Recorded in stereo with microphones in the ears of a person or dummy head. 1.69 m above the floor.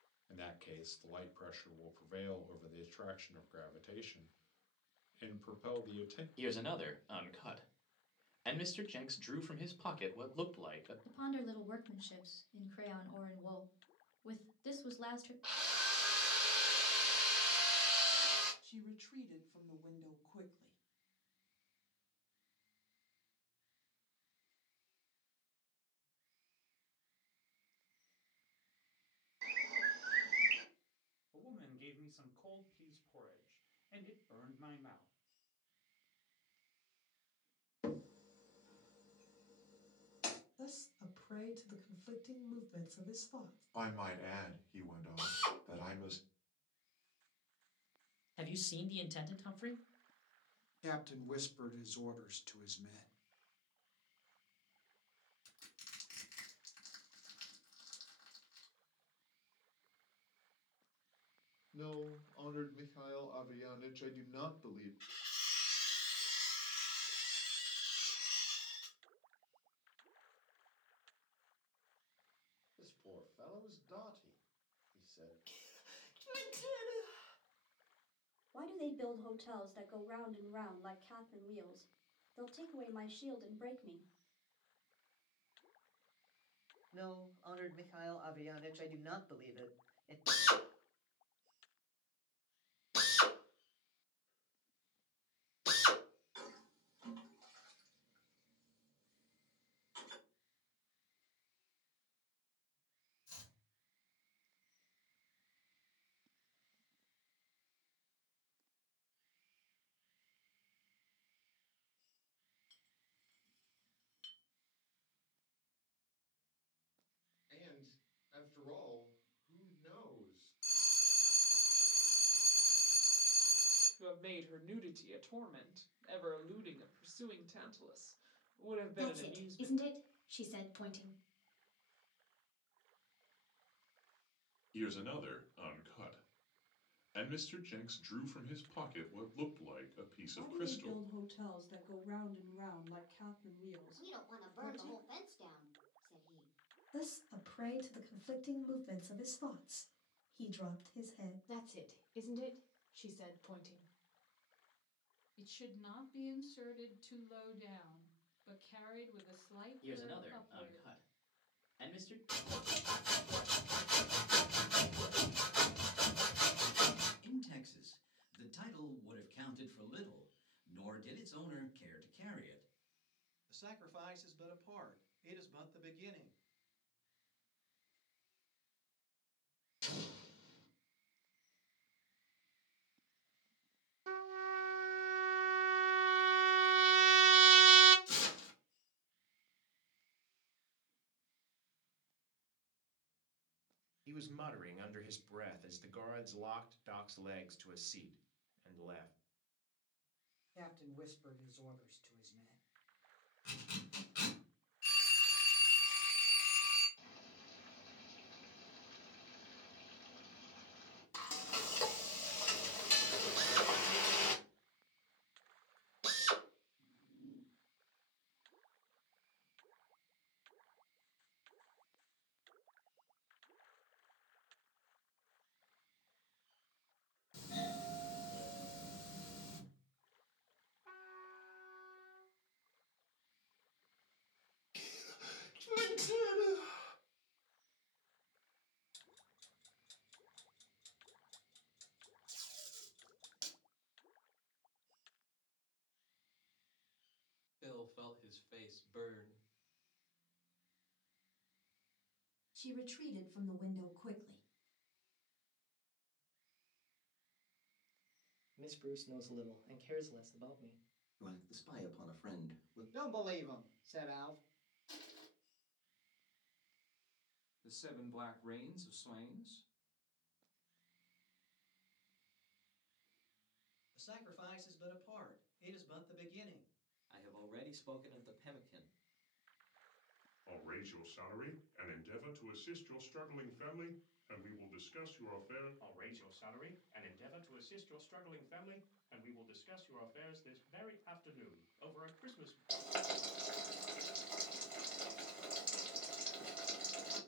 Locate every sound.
0.3 s a man speaking: 70° left (ahead or behind), 0.5 m
6.4 s a man speaking: 5° right (ahead or behind), 0.6 m
11.1 s a woman speaking: 80° left, 0.7 m
15.4 s a drill: 10° right (ahead or behind), 1.1 m
18.6 s a woman speaking: 40° left (ahead or behind), 0.7 m
29.4 s a bird: 60° right (ahead or behind), 0.7 m
31.3 s a man speaking: 25° left (ahead or behind), 0.6 m
37.8 s a crack: 40° left (ahead or behind), 0.7 m
40.6 s a woman speaking: 30° left (ahead or behind), 1.6 m
43.7 s a man speaking: 5° left (ahead or behind), 0.9 m
45.2 s a drill: centre (ahead or behind), 1.1 m
48.4 s a man speaking: 60° left (ahead or behind), 0.6 m
50.8 s a man speaking: 70° left (ahead or behind), 0.5 m
55.5 s crushing: 40° left (ahead or behind), 1.4 m
61.7 s a man speaking: 20° left (ahead or behind), 0.6 m
65.0 s cutlery clinking: 20° left (ahead or behind), 1.6 m
72.8 s a man speaking: 5° left (ahead or behind), 0.8 m
75.5 s a sneeze: centre (ahead or behind), 0.7 m
78.5 s a woman speaking: 10° left (ahead or behind), 0.6 m
86.9 s a man speaking: centre (ahead or behind), 0.6 m
90.3 s a drill: 60° left (ahead or behind), 0.8 m
96.3 s a toilet flushing: 30° right (ahead or behind), 1.0 m
103.3 s chopping: 35° left (ahead or behind), 1.3 m
112.7 s a clink: 25° left (ahead or behind), 1.5 m
117.5 s a man speaking: 25° left (ahead or behind), 1.4 m
120.6 s a bell: 60° left (ahead or behind), 1.0 m
124.0 s a woman speaking: 45° right (ahead or behind), 0.8 m
129.0 s a woman speaking: 60° left (ahead or behind), 1.2 m
134.7 s a man speaking: 30° left (ahead or behind), 0.9 m
140.3 s a woman speaking: 35° left (ahead or behind), 1.6 m
144.0 s a woman speaking: 20° left (ahead or behind), 1.1 m
146.9 s a woman speaking: 45° left (ahead or behind), 1.4 m
151.5 s a woman speaking: 25° left (ahead or behind), 0.8 m
155.4 s a woman speaking: 50° left (ahead or behind), 0.6 m
159.8 s a man speaking: 65° left (ahead or behind), 0.7 m
162.3 s sawing: 5° right (ahead or behind), 1.1 m
167.2 s a man speaking: 65° left (ahead or behind), 1.1 m
173.5 s a man speaking: 60° right (ahead or behind), 0.7 m
179.8 s an explosion: 55° left (ahead or behind), 1.0 m
184.1 s a trumpet: 50° right (ahead or behind), 0.5 m
188.1 s tearing paper: 60° left (ahead or behind), 0.7 m
194.1 s a man speaking: 60° right (ahead or behind), 0.5 m
200.6 s a man speaking: 25° left (ahead or behind), 0.6 m
203.4 s a zipper: 80° left, 1.0 m
204.8 s a phone ringing: 60° left (ahead or behind), 1.3 m
207.0 s boiling: 30° left (ahead or behind), 1.6 m
211.1 s frying: centre (ahead or behind), 0.6 m
213.3 s a drill: 45° right (ahead or behind), 0.6 m
216.8 s a whoosh: 75° left (ahead or behind), 1.2 m
227.3 s a doorbell: 60° left (ahead or behind), 1.0 m
230.8 s a trumpet: 10° right (ahead or behind), 1.1 m
234.7 s a sneeze: 40° left (ahead or behind), 0.6 m
238.9 s ticking: 30° left (ahead or behind), 1.3 m
242.3 s tape being pulled: 35° right (ahead or behind), 0.7 m
247.6 s a man speaking: 40° left (ahead or behind), 1.0 m
252.6 s a woman speaking: 75° left (ahead or behind), 1.2 m
258.6 s a man speaking: 55° right (ahead or behind), 0.7 m
261.2 s a man speaking: 65° left (ahead or behind), 0.7 m
262.9 s a man speaking: 45° right (ahead or behind), 0.8 m
264.9 s crushing: 15° left (ahead or behind), 1.5 m
267.6 s a man speaking: 80° left, 0.6 m
273.9 s a man speaking: 60° left (ahead or behind), 1.1 m
277.1 s a man speaking: 55° right (ahead or behind), 0.6 m
280.5 s a man speaking: 40° left (ahead or behind), 1.1 m
285.8 s a man speaking: 10° left (ahead or behind), 0.9 m
292.7 s boiling: 15° right (ahead or behind), 1.1 m